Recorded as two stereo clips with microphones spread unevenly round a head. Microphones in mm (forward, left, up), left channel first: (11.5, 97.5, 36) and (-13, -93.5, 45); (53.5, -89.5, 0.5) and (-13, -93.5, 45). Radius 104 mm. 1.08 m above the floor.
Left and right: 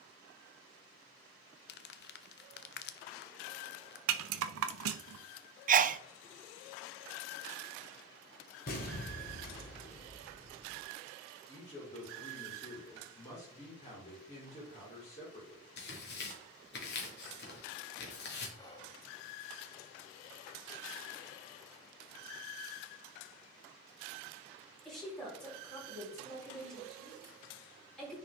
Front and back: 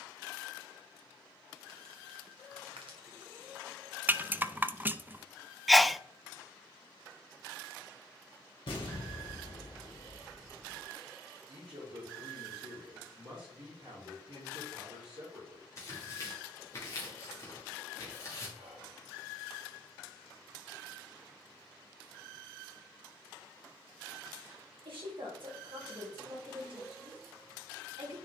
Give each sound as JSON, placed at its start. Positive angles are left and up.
{"t": 1.7, "sound": "crumpling", "azimuth_deg": 120, "distance_m": 0.6}
{"t": 4.1, "sound": "a rattle", "azimuth_deg": -110, "distance_m": 0.6}
{"t": 5.7, "sound": "a sneeze", "azimuth_deg": -60, "distance_m": 0.5}
{"t": 8.7, "sound": "an explosion", "azimuth_deg": 40, "distance_m": 1.8}
{"t": 11.5, "sound": "a man speaking", "azimuth_deg": 150, "distance_m": 3.0}
{"t": 15.8, "sound": "tearing paper", "azimuth_deg": 50, "distance_m": 1.9}
{"t": 18.6, "sound": "whispering", "azimuth_deg": 155, "distance_m": 3.5}
{"t": 24.9, "sound": "a woman speaking", "azimuth_deg": 170, "distance_m": 4.0}